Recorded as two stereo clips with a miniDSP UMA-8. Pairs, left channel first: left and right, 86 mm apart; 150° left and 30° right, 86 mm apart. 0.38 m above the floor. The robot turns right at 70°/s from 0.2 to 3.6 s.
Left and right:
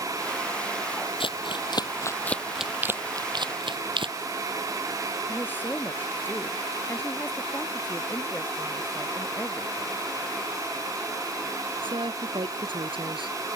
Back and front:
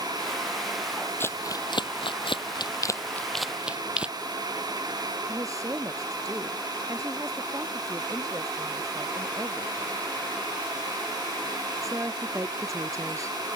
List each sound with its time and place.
1.2 s crumpling: 85° left; by 4.2 s 105° right
5.3 s a woman speaking: 20° left
11.8 s a woman speaking: 80° right